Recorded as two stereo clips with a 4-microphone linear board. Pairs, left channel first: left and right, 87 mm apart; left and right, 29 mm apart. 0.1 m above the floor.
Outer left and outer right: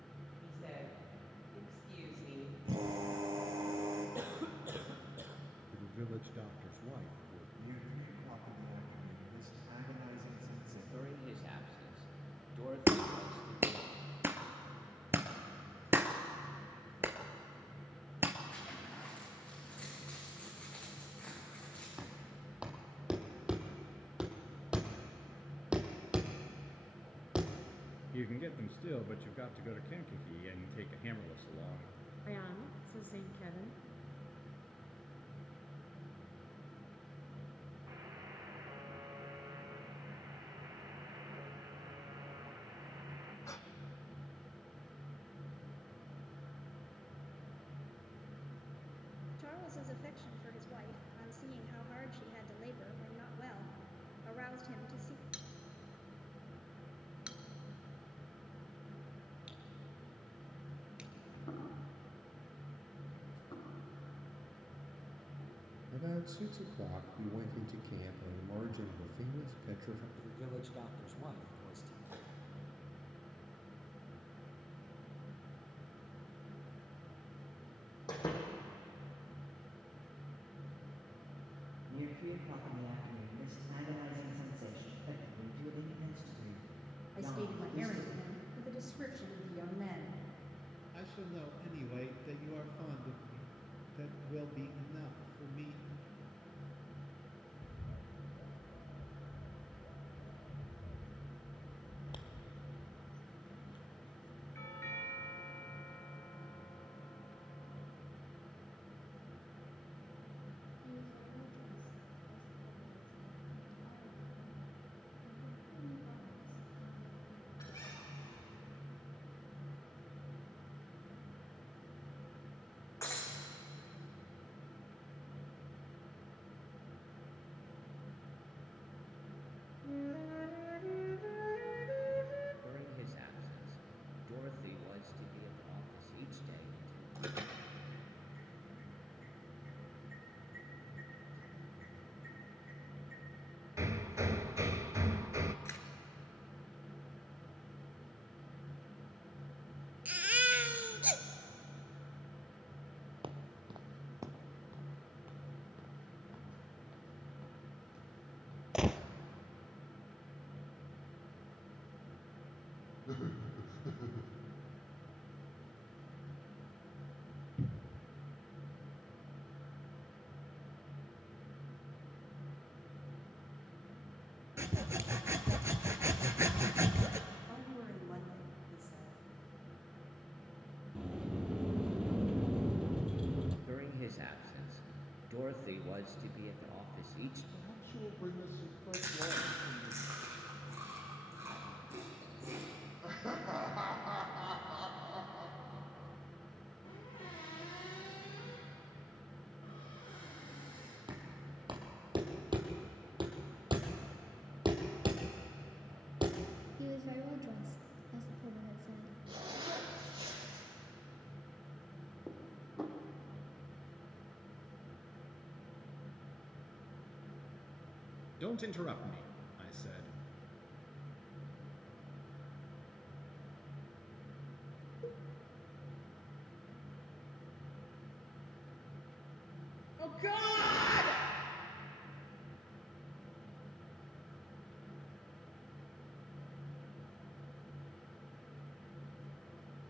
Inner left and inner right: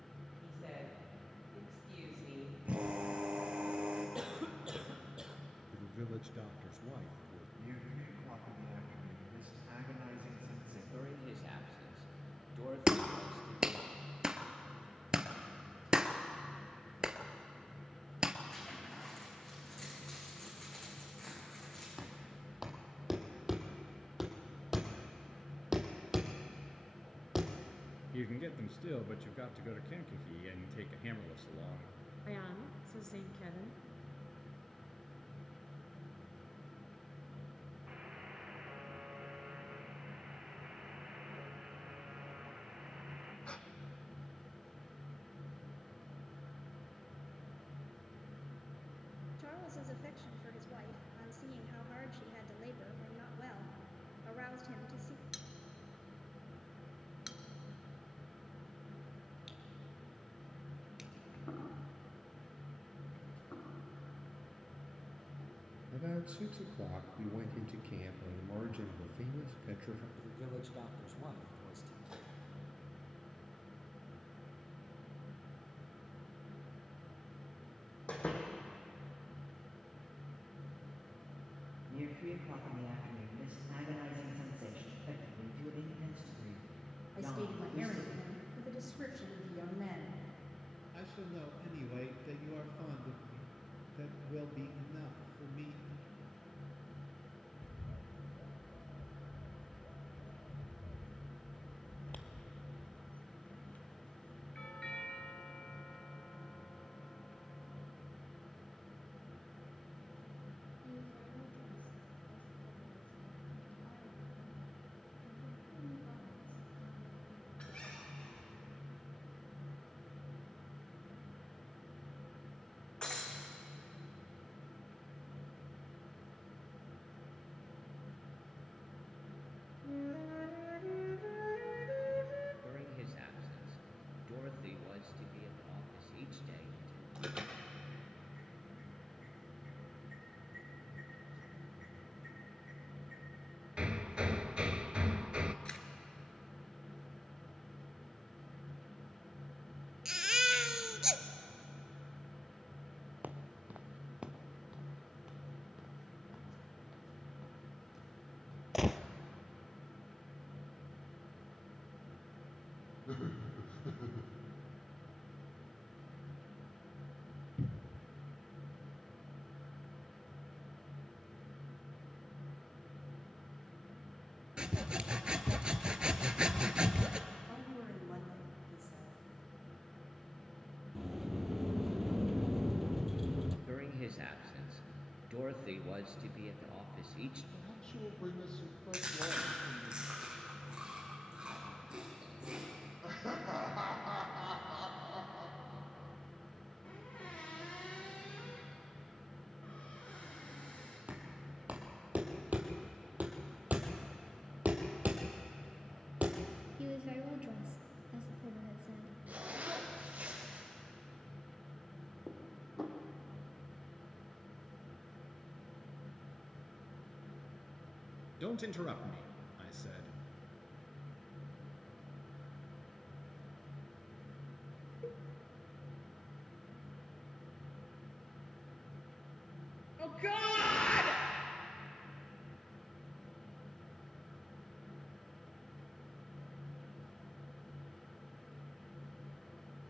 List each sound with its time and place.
0.4 s a woman speaking: 5° left (ahead or behind), 9.5 m
2.6 s a drill: 75° right (ahead or behind), 6.5 m
4.2 s a cough: 25° right (ahead or behind), 3.5 m
5.7 s a man speaking: 20° right (ahead or behind), 1.5 m
7.6 s a man speaking: 80° right, 8 m
10.9 s a man speaking: 10° right (ahead or behind), 3.5 m
12.9 s a clap: 25° right (ahead or behind), 1.4 m
18.5 s a zipper: 15° left (ahead or behind), 7 m
22.0 s knocking: 10° right (ahead or behind), 2 m
28.1 s a man speaking: 20° left (ahead or behind), 1.1 m
32.3 s a woman speaking: 20° left (ahead or behind), 1.3 m
37.9 s a buzzer: 45° right (ahead or behind), 4.5 m
43.5 s breathing: 40° left (ahead or behind), 1.0 m
49.4 s a woman speaking: 5° left (ahead or behind), 1.9 m
55.3 s a bell: 15° right (ahead or behind), 1.5 m
61.1 s footsteps: 55° left (ahead or behind), 6.5 m
65.9 s a man speaking: 45° right (ahead or behind), 2.5 m
70.2 s a man speaking: centre (ahead or behind), 2.5 m
72.0 s a microwave: 25° right (ahead or behind), 3.5 m
78.1 s a door slam: 55° left (ahead or behind), 4 m
81.9 s a man speaking: 65° right (ahead or behind), 5 m
87.2 s a woman speaking: 5° right (ahead or behind), 5.5 m
90.9 s a man speaking: centre (ahead or behind), 2 m
97.6 s a bird: 60° left (ahead or behind), 1.5 m
104.5 s a doorbell: 35° left (ahead or behind), 2.0 m
110.8 s a woman speaking: 60° left (ahead or behind), 5 m
117.6 s a squeak: 50° left (ahead or behind), 8.5 m
123.0 s breaking glass: 35° left (ahead or behind), 4 m
129.8 s a flute: 5° left (ahead or behind), 1.3 m
132.6 s a man speaking: 40° right (ahead or behind), 2 m
137.2 s an alarm: 35° right (ahead or behind), 3.5 m
143.8 s hammering: 35° right (ahead or behind), 0.8 m
145.7 s a camera shutter: 30° left (ahead or behind), 1.9 m
150.1 s a baby crying: 20° right (ahead or behind), 0.8 m
153.2 s footsteps: 75° right (ahead or behind), 1.0 m; by 158.6 s 10° right (ahead or behind), 8.5 m
158.7 s a gunshot: 5° right (ahead or behind), 0.8 m
163.1 s laughter: 45° left (ahead or behind), 4 m
167.6 s a cupboard door: 5° left (ahead or behind), 0.9 m
174.6 s sawing: 35° right (ahead or behind), 1.3 m
177.3 s a woman speaking: 5° right (ahead or behind), 7.5 m
180.9 s a sliding door: 10° right (ahead or behind), 1.4 m
183.7 s a man speaking: 35° right (ahead or behind), 1.9 m
187.5 s a man speaking: 30° left (ahead or behind), 3.5 m
188.9 s chewing: 35° right (ahead or behind), 7 m
193.0 s laughter: 10° right (ahead or behind), 3.5 m
196.8 s a squeak: 75° left (ahead or behind), 4 m
201.1 s knocking: 65° right (ahead or behind), 2.5 m
206.8 s a woman speaking: 40° right (ahead or behind), 2.5 m
209.3 s a zipper: 75° right (ahead or behind), 6.5 m
212.3 s dishes clattering: 5° right (ahead or behind), 3.5 m
218.4 s a man speaking: 10° left (ahead or behind), 1.4 m
225.0 s a cowbell: 55° left (ahead or behind), 1.8 m
230.0 s a shout: 45° left (ahead or behind), 1.6 m